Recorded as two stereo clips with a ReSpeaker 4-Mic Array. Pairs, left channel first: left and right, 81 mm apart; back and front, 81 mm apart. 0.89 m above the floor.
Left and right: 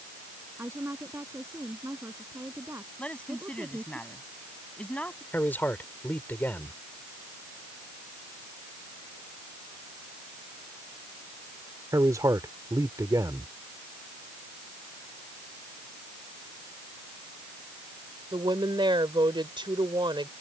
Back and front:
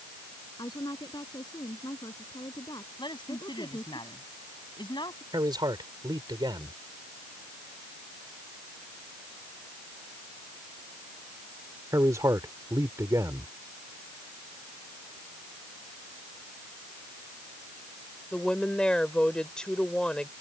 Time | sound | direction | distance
0.6 | a woman speaking | 150° right | ?
3.0 | a man speaking | 165° left | ?
5.3 | a man speaking | 25° left | ?
11.9 | a man speaking | 45° right | ?
18.3 | a woman speaking | 100° right | ?